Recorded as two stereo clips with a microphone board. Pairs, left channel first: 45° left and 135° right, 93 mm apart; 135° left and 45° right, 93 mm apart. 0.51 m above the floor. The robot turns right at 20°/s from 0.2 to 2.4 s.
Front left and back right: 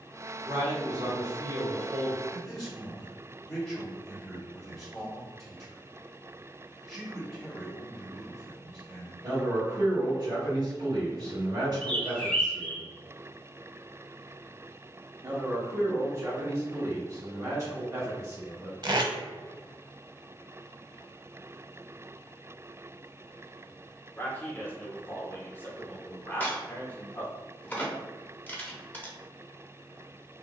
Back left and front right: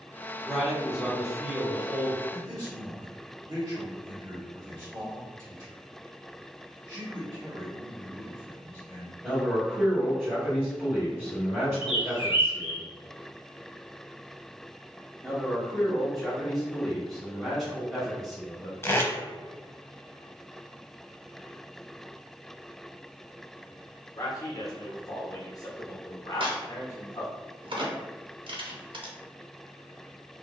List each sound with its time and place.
0.5 s a man speaking: 145° right, 1.1 m; by 2.2 s 110° right, 1.1 m
2.3 s a man speaking: 20° right, 1.5 m
9.2 s a man speaking: 140° right, 1.7 m
11.8 s a bird: 125° left, 0.7 m
15.2 s a man speaking: 140° right, 0.8 m
18.8 s tape being pulled: 165° right, 0.5 m
24.1 s a man speaking: 105° left, 1.0 m
26.4 s a crack: 25° right, 0.7 m